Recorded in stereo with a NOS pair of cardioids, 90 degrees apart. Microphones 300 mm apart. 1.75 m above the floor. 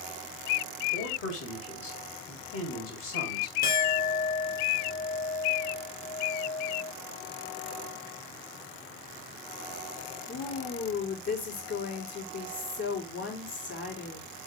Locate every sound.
0.9 s a man speaking: 45° left, 4.5 m
3.6 s a clink: 30° left, 3 m
10.3 s a woman speaking: 50° left, 4.5 m